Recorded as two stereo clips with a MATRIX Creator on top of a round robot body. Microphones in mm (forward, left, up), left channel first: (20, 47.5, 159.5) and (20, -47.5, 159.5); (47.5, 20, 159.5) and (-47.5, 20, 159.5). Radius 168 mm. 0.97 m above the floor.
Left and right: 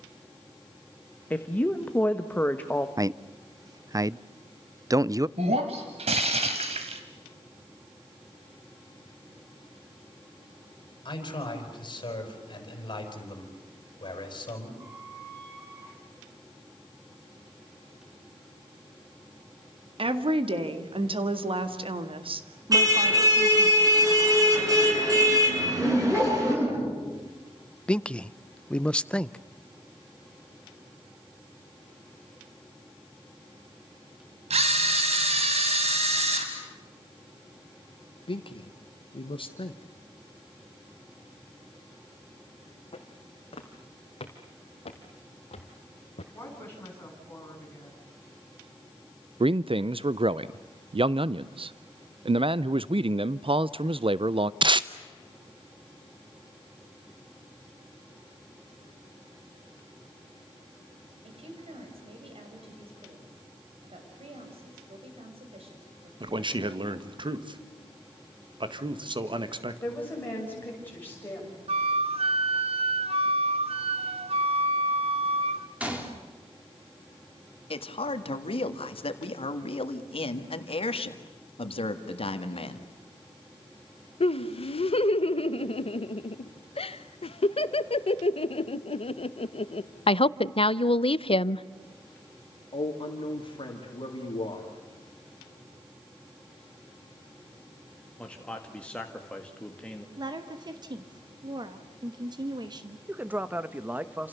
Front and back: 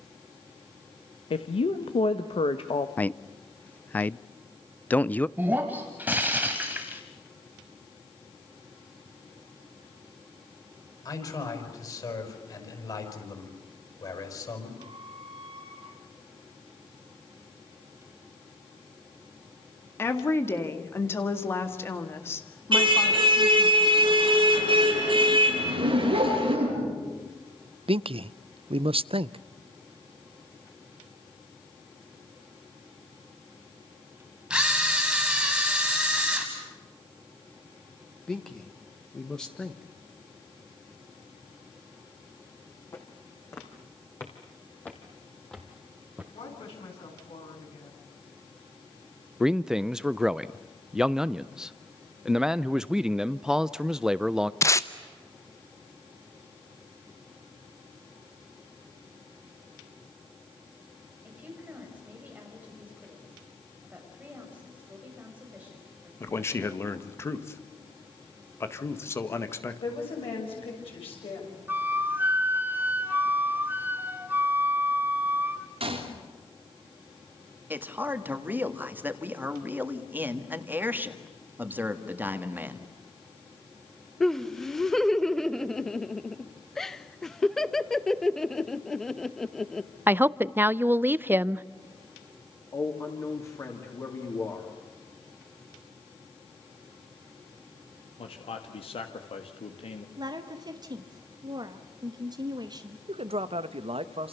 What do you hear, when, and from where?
1.3 s a woman speaking: 15° left, 1.3 m
3.0 s a man speaking: 65° right, 0.7 m
5.4 s breaking glass: 105° right, 1.1 m
11.1 s a man speaking: 50° left, 6 m
14.8 s a squeak: 155° right, 7 m
20.0 s a woman speaking: 65° right, 2.0 m
22.7 s a car horn: 145° right, 7 m
25.6 s a dog barking: 155° right, 7 m
27.9 s a man speaking: 170° left, 0.6 m
34.5 s a camera shutter: 100° right, 1.2 m
38.3 s a man speaking: 85° left, 1.6 m
42.9 s footsteps: 55° left, 3.5 m; by 46.2 s 105° left, 1.6 m
46.3 s a woman speaking: 20° left, 9 m
49.4 s a man speaking: 95° right, 0.5 m
54.6 s tape being pulled: 60° right, 1.0 m
61.2 s a woman speaking: 105° right, 7.5 m
66.2 s a man speaking: 60° right, 1.8 m
69.8 s a woman speaking: 20° left, 6.5 m
71.7 s a flute: 110° right, 0.8 m
75.8 s a gunshot: 165° right, 3.5 m
77.7 s a man speaking: 110° left, 1.9 m
84.2 s laughter: 85° left, 1.3 m
90.1 s a woman speaking: 110° left, 0.6 m
92.7 s a man speaking: 60° left, 3 m
98.2 s a man speaking: 10° left, 2 m
100.2 s a woman speaking: 135° right, 1.3 m
103.1 s a man speaking: 165° right, 1.0 m